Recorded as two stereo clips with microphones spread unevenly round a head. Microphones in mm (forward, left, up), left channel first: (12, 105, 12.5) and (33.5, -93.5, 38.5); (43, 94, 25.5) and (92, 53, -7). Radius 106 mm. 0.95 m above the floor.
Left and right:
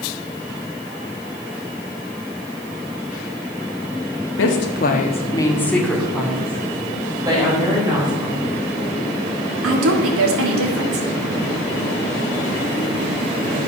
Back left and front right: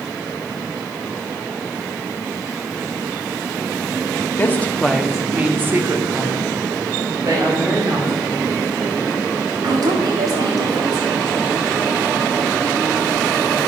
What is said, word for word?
Best clothes mean secret clothes. They are very nice. I don't think there's any difference.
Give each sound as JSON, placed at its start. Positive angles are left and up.
{"t": 4.4, "sound": "a woman speaking", "azimuth_deg": 80, "distance_m": 1.6}
{"t": 9.6, "sound": "a woman speaking", "azimuth_deg": -65, "distance_m": 1.7}